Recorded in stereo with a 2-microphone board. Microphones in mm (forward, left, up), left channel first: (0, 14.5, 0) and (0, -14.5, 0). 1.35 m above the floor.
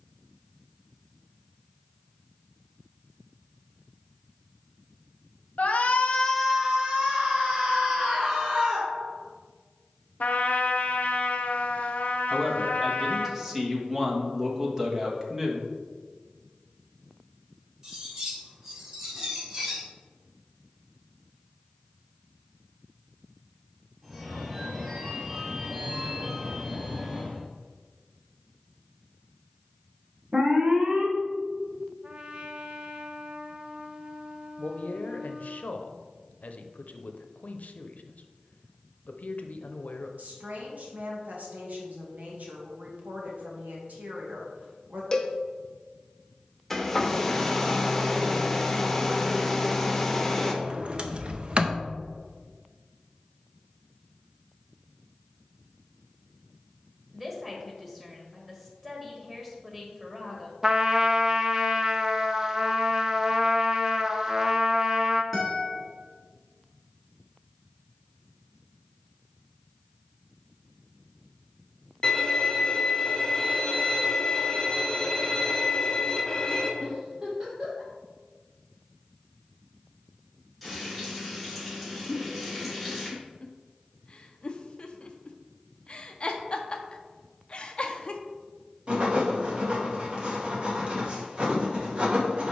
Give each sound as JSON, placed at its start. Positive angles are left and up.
{"t": 5.6, "sound": "a shout", "side_deg": 60, "distance_m": 0.9}
{"t": 10.2, "sound": "a trumpet", "side_deg": 60, "distance_m": 0.7}
{"t": 12.3, "sound": "a man speaking", "side_deg": -15, "distance_m": 1.5}
{"t": 17.8, "sound": "cutlery clinking", "side_deg": -20, "distance_m": 3.0}
{"t": 24.0, "sound": "a phone ringing", "side_deg": -5, "distance_m": 3.0}
{"t": 30.3, "sound": "an alarm", "side_deg": -50, "distance_m": 1.4}
{"t": 32.0, "sound": "a trumpet", "side_deg": -40, "distance_m": 0.8}
{"t": 34.6, "sound": "a man speaking", "side_deg": 65, "distance_m": 0.7}
{"t": 40.2, "sound": "a woman speaking", "side_deg": -80, "distance_m": 2.0}
{"t": 45.1, "sound": "a cowbell", "side_deg": 25, "distance_m": 0.6}
{"t": 46.7, "sound": "a hair dryer", "side_deg": 10, "distance_m": 0.9}
{"t": 50.6, "sound": "a sliding door", "side_deg": -40, "distance_m": 0.6}
{"t": 57.1, "sound": "a woman speaking", "side_deg": -10, "distance_m": 1.9}
{"t": 60.6, "sound": "a trumpet", "side_deg": -15, "distance_m": 0.5}
{"t": 65.3, "sound": "a guitar", "side_deg": 0, "distance_m": 3.0}
{"t": 72.0, "sound": "a violin", "side_deg": 25, "distance_m": 1.1}
{"t": 76.8, "sound": "a giggle", "side_deg": -35, "distance_m": 3.0}
{"t": 80.6, "sound": "frying", "side_deg": 0, "distance_m": 3.0}
{"t": 82.1, "sound": "a giggle", "side_deg": 35, "distance_m": 0.7}
{"t": 88.9, "sound": "writing", "side_deg": -45, "distance_m": 1.9}